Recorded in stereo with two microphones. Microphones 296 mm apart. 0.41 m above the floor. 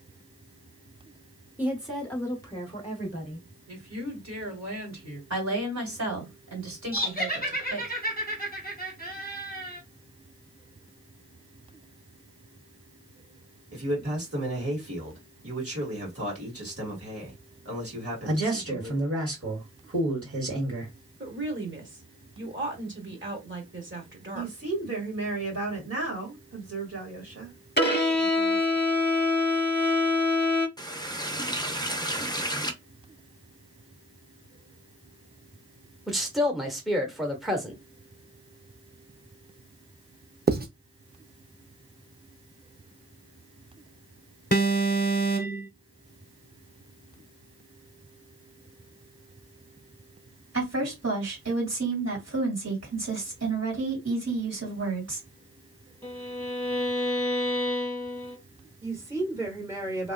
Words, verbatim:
He had said a little prayer for everybody. If you dare land here... I lay in my cell and distinctly heard what took place. If you had passed them in a hayfield, you would surely have thought each a stem of hay, unless you happened... A gesture from the rascal cooled his anger. But really, miss, you oughtn't to be out like this after dark. You seem very merry about it now, observed Alyosha. Which stilled my spirit for the present. At first blush, it would seem that fluency consists in a ready, easy use of words. You seem very merry about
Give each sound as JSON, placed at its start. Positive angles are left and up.
{"t": 1.6, "sound": "a woman speaking", "side_deg": -5, "distance_m": 1.0}
{"t": 3.7, "sound": "a woman speaking", "side_deg": -65, "distance_m": 2.0}
{"t": 5.3, "sound": "a woman speaking", "side_deg": -65, "distance_m": 2.0}
{"t": 6.9, "sound": "laughter", "side_deg": 30, "distance_m": 1.0}
{"t": 13.7, "sound": "a man speaking", "side_deg": -50, "distance_m": 2.0}
{"t": 18.2, "sound": "a man speaking", "side_deg": -50, "distance_m": 2.5}
{"t": 21.2, "sound": "a woman speaking", "side_deg": -40, "distance_m": 1.3}
{"t": 24.3, "sound": "a woman speaking", "side_deg": -55, "distance_m": 2.0}
{"t": 27.8, "sound": "a violin", "side_deg": 35, "distance_m": 0.6}
{"t": 30.8, "sound": "a running tap", "side_deg": 15, "distance_m": 0.6}
{"t": 36.1, "sound": "a man speaking", "side_deg": 0, "distance_m": 0.9}
{"t": 40.5, "sound": "writing", "side_deg": -30, "distance_m": 0.6}
{"t": 44.5, "sound": "an alarm", "side_deg": 35, "distance_m": 1.1}
{"t": 50.5, "sound": "a woman speaking", "side_deg": -60, "distance_m": 2.0}
{"t": 56.0, "sound": "a violin", "side_deg": 10, "distance_m": 1.7}
{"t": 58.8, "sound": "a woman speaking", "side_deg": -10, "distance_m": 1.5}